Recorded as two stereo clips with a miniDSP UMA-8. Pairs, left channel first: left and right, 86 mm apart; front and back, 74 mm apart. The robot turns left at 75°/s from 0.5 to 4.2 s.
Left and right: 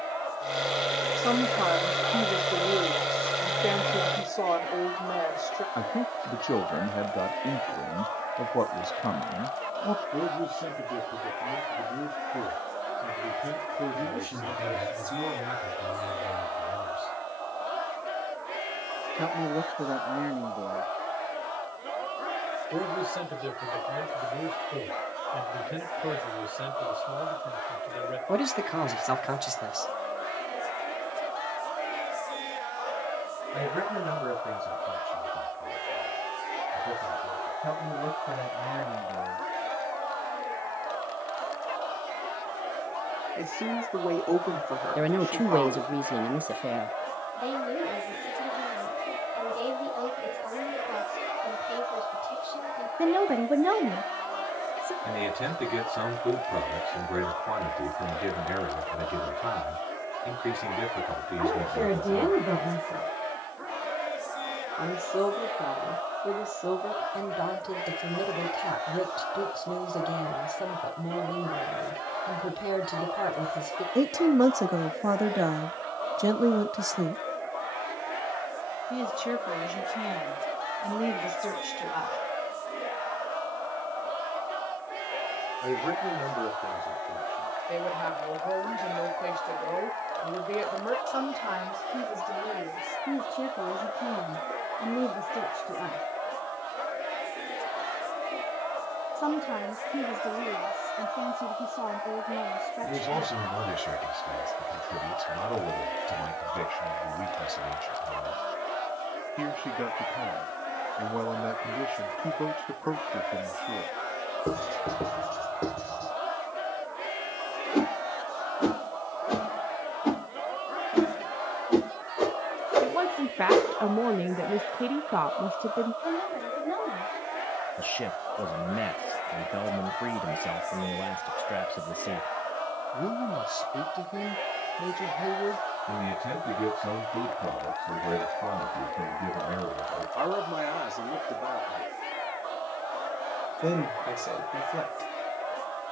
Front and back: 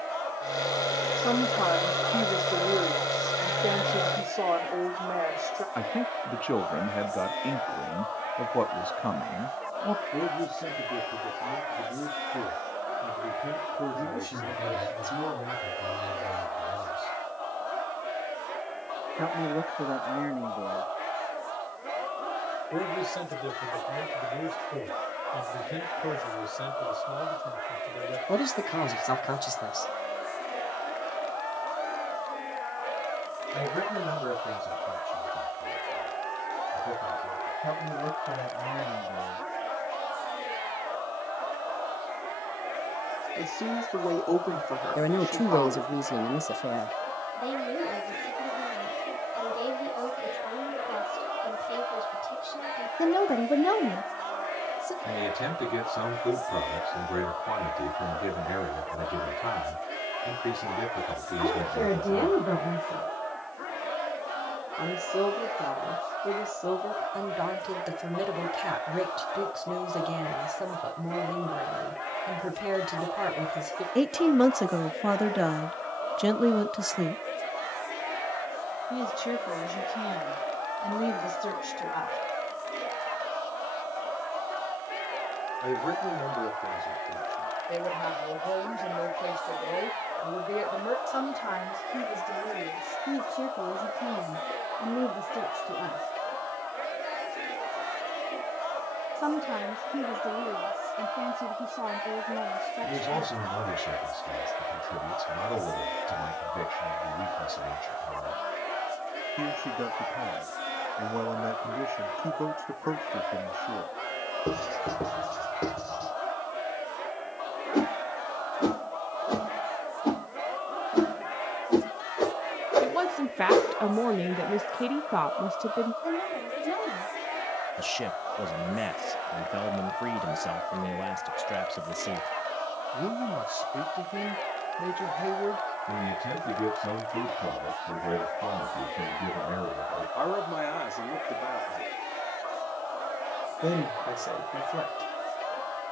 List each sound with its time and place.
1.2 s a woman speaking: straight ahead, 1.7 m; by 5.7 s 135° left, 1.7 m
5.8 s a man speaking: 70° left, 0.7 m
10.1 s a man speaking: 10° right, 5 m
13.9 s a man speaking: 15° right, 7.5 m
19.2 s a man speaking: 130° right, 0.7 m
22.7 s a man speaking: 20° right, 2.5 m
28.3 s a man speaking: 10° right, 1.3 m
33.5 s a man speaking: 35° right, 5.5 m
37.6 s a man speaking: 10° left, 3 m
43.4 s a woman speaking: 30° right, 1.9 m
45.0 s a woman speaking: 25° right, 0.5 m
47.4 s a woman speaking: 20° right, 6.5 m
53.0 s a woman speaking: 30° right, 0.7 m
55.0 s a man speaking: 25° right, 5.5 m
61.4 s a woman speaking: 30° right, 3.5 m
64.8 s a woman speaking: 15° left, 2 m
67.1 s a woman speaking: 100° left, 2.5 m
74.0 s a woman speaking: 95° right, 0.8 m
78.9 s a woman speaking: 10° right, 3.5 m
85.6 s a man speaking: 30° right, 1.8 m
87.7 s a woman speaking: 10° right, 3 m
91.1 s a woman speaking: 40° right, 3 m
93.1 s a woman speaking: 25° left, 1.3 m
99.2 s a woman speaking: 130° left, 1.5 m
102.8 s a man speaking: 10° right, 5 m
109.4 s a man speaking: 155° right, 0.7 m
114.5 s writing: 30° right, 3.5 m
117.7 s a whoosh: 5° left, 2.5 m
122.8 s a woman speaking: 110° right, 0.6 m
126.0 s a woman speaking: 35° right, 5 m
127.8 s a man speaking: 90° left, 0.5 m
132.9 s a man speaking: 115° left, 1.3 m
135.9 s a man speaking: 35° right, 5 m
140.2 s a man speaking: 45° right, 1.4 m
143.6 s a man speaking: 15° left, 1.9 m